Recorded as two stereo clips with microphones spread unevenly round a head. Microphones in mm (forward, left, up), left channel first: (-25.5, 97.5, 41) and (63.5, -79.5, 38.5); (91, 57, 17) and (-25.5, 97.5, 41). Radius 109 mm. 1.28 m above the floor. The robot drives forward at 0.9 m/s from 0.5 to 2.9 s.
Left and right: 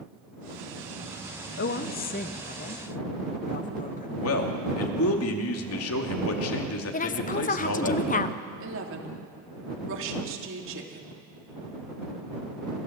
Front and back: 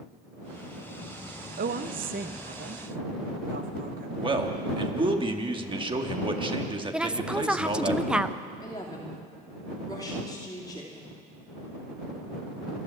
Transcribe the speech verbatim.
Oh, I see. Well, it will be amusing to show him what changes have taken place. Then I suppose I'll have to do without. Eleven. Russian stew chicken.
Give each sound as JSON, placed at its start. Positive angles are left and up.
{"t": 1.6, "sound": "a woman speaking", "azimuth_deg": 155, "distance_m": 0.6}
{"t": 4.2, "sound": "a man speaking", "azimuth_deg": 110, "distance_m": 2.5}
{"t": 6.9, "sound": "a woman speaking", "azimuth_deg": 75, "distance_m": 0.9}
{"t": 8.6, "sound": "a woman speaking", "azimuth_deg": -95, "distance_m": 2.5}